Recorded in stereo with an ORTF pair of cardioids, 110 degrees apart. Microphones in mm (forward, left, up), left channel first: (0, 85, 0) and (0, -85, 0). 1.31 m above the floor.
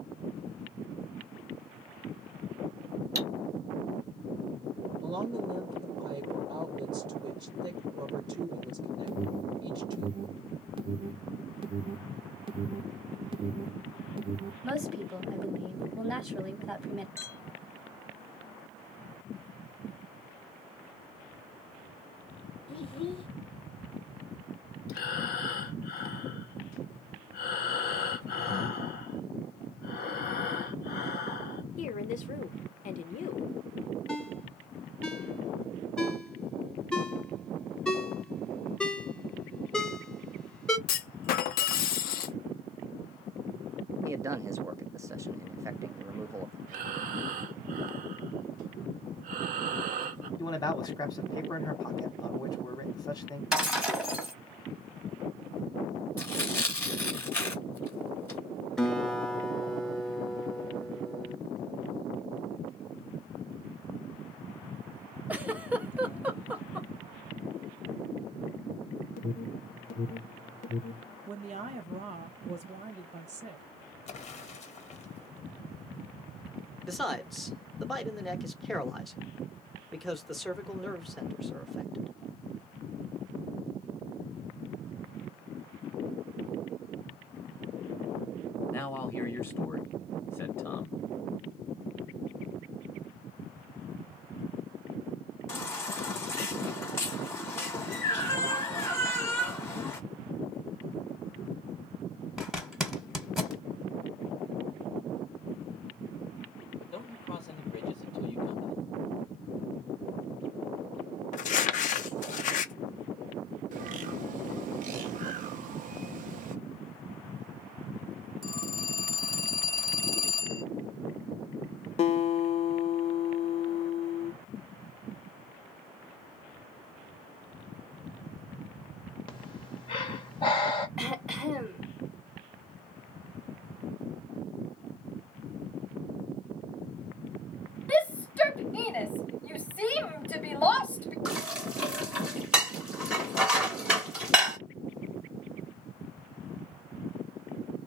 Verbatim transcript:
Along the length of the pipe were outlets to which thick rubber tubing was connected. Each tube. Most people, I believe, will naturally without permit. Here in this room, and in you. He had done his work at this session in effecting the removal of... He went about with scraps of paper in her pocket, on which were written such things. When the eye of Ra was blinded by Sif. Besides, the bite in the neck is paralyzing, because the cervical nerve centers are affected. Now I'll hear your story, said Tom. You seem to be lost.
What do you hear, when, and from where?
3.1 s cutlery clinking: 20° right, 1.1 m
5.0 s a woman speaking: 20° right, 0.9 m
9.1 s an alarm: 30° right, 0.8 m
14.6 s a woman speaking: straight ahead, 1.1 m
17.2 s a clink: 15° left, 0.6 m
22.7 s a child speaking: 35° left, 0.8 m
24.9 s breathing: 65° left, 0.9 m
31.8 s a woman speaking: 50° left, 0.7 m
34.1 s a ringtone: 5° left, 0.7 m
40.9 s a clunk: 65° left, 0.5 m
44.0 s a man speaking: 20° right, 0.6 m
46.7 s breathing: 55° right, 0.6 m
50.4 s a man speaking: 25° left, 1.1 m
53.5 s breaking glass: 5° right, 1.2 m
56.2 s tearing paper: 15° left, 1.2 m
58.8 s a guitar: 5° left, 0.6 m
65.3 s a giggle: 10° right, 0.6 m
69.2 s an alarm: 50° left, 0.7 m
71.3 s a woman speaking: 45° right, 1.0 m
74.0 s an explosion: 40° left, 0.9 m
76.9 s a man speaking: straight ahead, 0.9 m
88.7 s a man speaking: 15° left, 1.2 m
95.5 s a baby crying: 15° left, 1.2 m
102.4 s a zipper: straight ahead, 1.1 m
106.8 s a man speaking: 25° left, 0.9 m
111.3 s crumpling: 50° left, 0.5 m
113.7 s a bird: 55° right, 0.5 m
118.4 s a phone ringing: straight ahead, 1.2 m
122.0 s a guitar: 40° left, 0.6 m
129.3 s breathing: 30° left, 0.9 m
131.0 s throat clearing: straight ahead, 1.0 m
137.9 s a shout: 10° left, 1.2 m
141.2 s dishes clattering: 5° right, 1.0 m